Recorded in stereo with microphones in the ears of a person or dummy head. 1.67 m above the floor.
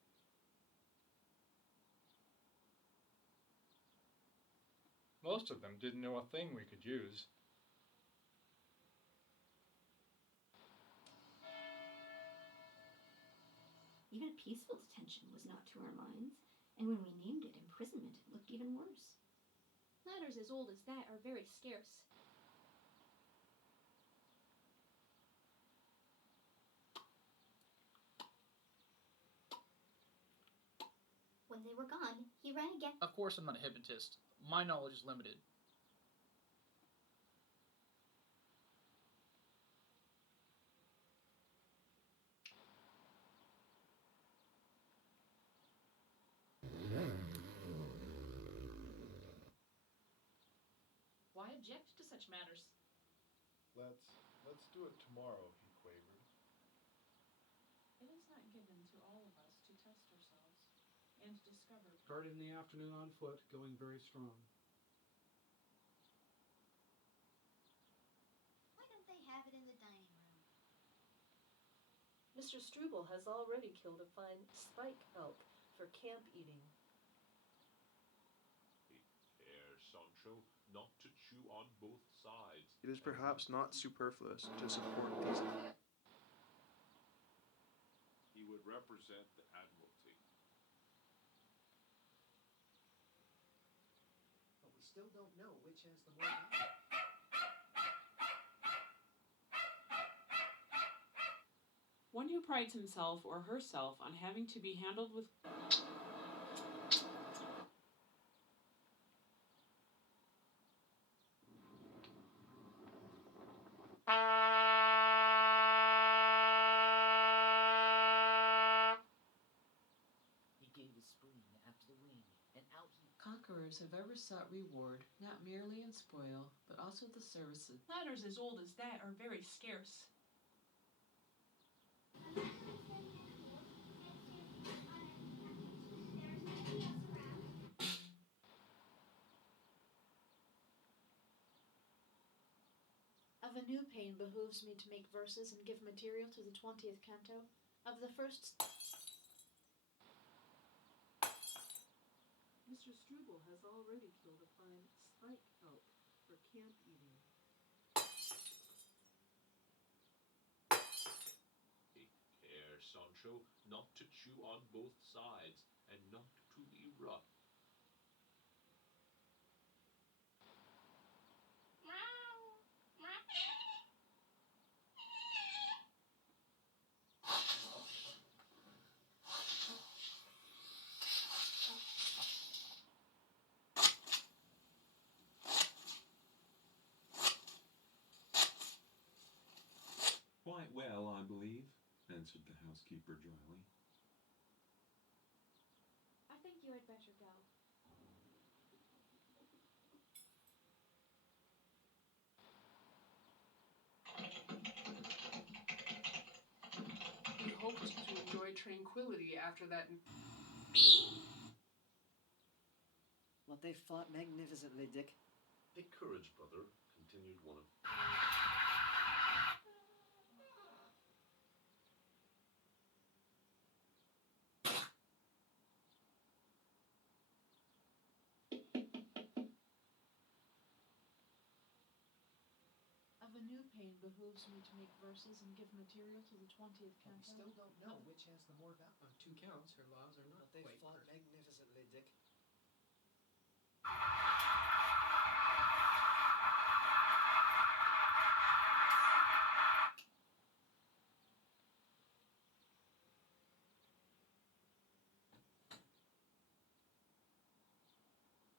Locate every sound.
5.2 s a man speaking: centre (ahead or behind), 0.9 m
11.1 s a bell: 65° left (ahead or behind), 2 m
14.1 s a woman speaking: 35° right (ahead or behind), 3 m
20.1 s a woman speaking: 20° right (ahead or behind), 0.6 m
26.9 s a pop: 30° left (ahead or behind), 0.8 m
31.5 s a woman speaking: 40° right (ahead or behind), 0.9 m
33.0 s a man speaking: 20° right (ahead or behind), 0.8 m
42.4 s a finger snap: 75° left (ahead or behind), 1.5 m
46.6 s a zipper: 50° right (ahead or behind), 0.5 m
51.3 s a woman speaking: 10° right (ahead or behind), 3 m
53.7 s a man speaking: 55° left (ahead or behind), 1.3 m
58.0 s a woman speaking: centre (ahead or behind), 4 m
62.1 s a man speaking: 30° right (ahead or behind), 2.5 m
68.8 s a woman speaking: 80° left, 1.7 m
72.3 s a woman speaking: 35° right (ahead or behind), 1.1 m
78.9 s a man speaking: centre (ahead or behind), 0.9 m
82.8 s a man speaking: 55° left (ahead or behind), 0.6 m
84.4 s a microwave: 10° right (ahead or behind), 0.5 m
88.3 s a man speaking: 60° left (ahead or behind), 0.7 m
94.6 s a man speaking: 15° right (ahead or behind), 2 m
96.2 s a dog barking: 30° right (ahead or behind), 3.5 m
102.1 s a woman speaking: 25° left (ahead or behind), 1.1 m
105.4 s a bird: 5° left (ahead or behind), 3.5 m
111.4 s snoring: 5° right (ahead or behind), 1.0 m
114.1 s a trumpet: 10° left (ahead or behind), 0.6 m
120.6 s a man speaking: 15° left (ahead or behind), 1.2 m
123.2 s a woman speaking: 75° left (ahead or behind), 1.7 m
127.9 s a woman speaking: 5° left (ahead or behind), 2.5 m
132.1 s a child speaking: 70° left (ahead or behind), 1.5 m
137.8 s a snare drum: 5° right (ahead or behind), 2.5 m
143.4 s a woman speaking: 35° left (ahead or behind), 1.3 m
148.6 s breaking glass: 30° left (ahead or behind), 1.5 m
152.7 s a woman speaking: 30° right (ahead or behind), 2.5 m
158.0 s breaking glass: 5° right (ahead or behind), 2 m
161.9 s a man speaking: 5° right (ahead or behind), 2.5 m
171.8 s a cat meowing: 20° right (ahead or behind), 2.5 m
173.3 s a squeak: 45° left (ahead or behind), 1.1 m
177.2 s breathing: 20° left (ahead or behind), 2 m
183.8 s scissors: 20° left (ahead or behind), 0.9 m
190.4 s a man speaking: 50° left (ahead or behind), 2 m
196.3 s a woman speaking: 35° left (ahead or behind), 1.1 m
197.8 s a splash: 20° right (ahead or behind), 3.5 m
200.1 s keys jangling: 5° right (ahead or behind), 1.4 m
204.1 s typing on a keyboard: 10° right (ahead or behind), 2 m
207.4 s a woman speaking: 45° left (ahead or behind), 1.9 m
210.1 s a bird: 70° left (ahead or behind), 2 m
213.5 s a man speaking: 40° left (ahead or behind), 0.7 m
215.8 s a man speaking: 5° left (ahead or behind), 3.5 m
217.8 s an alarm: 25° left (ahead or behind), 2 m
219.6 s a squeak: 20° left (ahead or behind), 2.5 m
224.6 s crushing: 35° right (ahead or behind), 2.5 m
228.5 s knocking: 20° right (ahead or behind), 0.7 m
233.2 s a woman speaking: centre (ahead or behind), 2.5 m
237.0 s a man speaking: 30° right (ahead or behind), 3.5 m
239.0 s a man speaking: 45° left (ahead or behind), 1.2 m
240.4 s a man speaking: 65° left (ahead or behind), 1.4 m
243.8 s an alarm: 15° left (ahead or behind), 3.5 m
250.0 s a finger snap: 25° right (ahead or behind), 3 m
255.3 s a drawer: 40° left (ahead or behind), 1.7 m